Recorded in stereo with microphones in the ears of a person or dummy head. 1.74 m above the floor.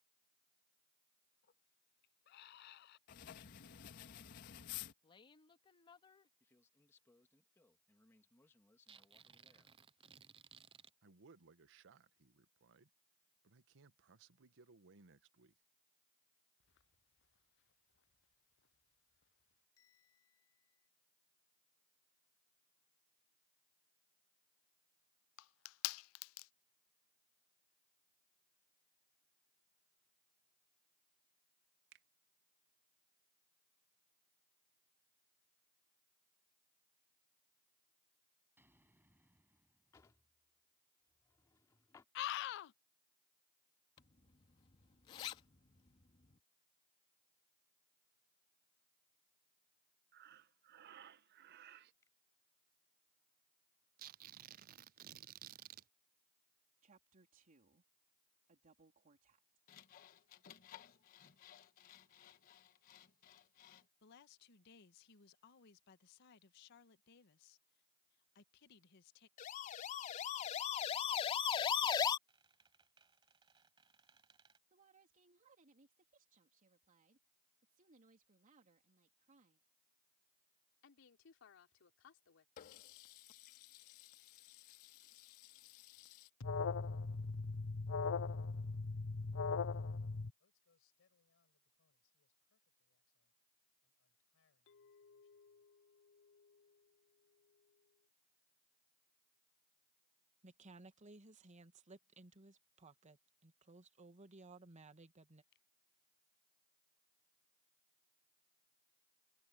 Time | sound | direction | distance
1.4 | a scream | 60° left (ahead or behind) | ?
3.1 | writing | 55° left (ahead or behind) | ?
5.0 | a woman speaking | 35° left (ahead or behind) | ?
6.4 | a man speaking | 15° left (ahead or behind) | ?
8.9 | tearing paper | 35° right (ahead or behind) | ?
11.0 | a man speaking | 65° right (ahead or behind) | ?
16.6 | footsteps | 70° left (ahead or behind) | ?
19.8 | a bell | 80° left | ?
25.4 | crushing | 80° left | ?
31.9 | a finger snap | 60° right (ahead or behind) | ?
38.6 | an explosion | 15° right (ahead or behind) | ?
39.9 | a drawer | 20° left (ahead or behind) | ?
42.1 | a scream | 65° left (ahead or behind) | ?
44.0 | a zipper | 30° left (ahead or behind) | ?
50.1 | breathing | 65° right (ahead or behind) | ?
52.0 | a finger snap | 20° left (ahead or behind) | ?
54.0 | tearing paper | 55° right (ahead or behind) | ?
56.8 | a woman speaking | 40° right (ahead or behind) | ?
59.7 | sawing | 50° left (ahead or behind) | ?
64.0 | a woman speaking | 60° left (ahead or behind) | ?
69.4 | a siren | 45° left (ahead or behind) | ?
72.3 | a squeak | 20° right (ahead or behind) | ?
74.7 | a woman speaking | 35° right (ahead or behind) | ?
80.8 | a woman speaking | 80° left | ?
82.6 | a running tap | 50° left (ahead or behind) | ?
86.4 | an alarm | 80° left | ?
90.4 | a man speaking | 80° left | ?
94.7 | a clink | 70° left (ahead or behind) | ?
100.4 | a woman speaking | 30° right (ahead or behind) | ?
105.5 | a finger snap | 60° left (ahead or behind) | ?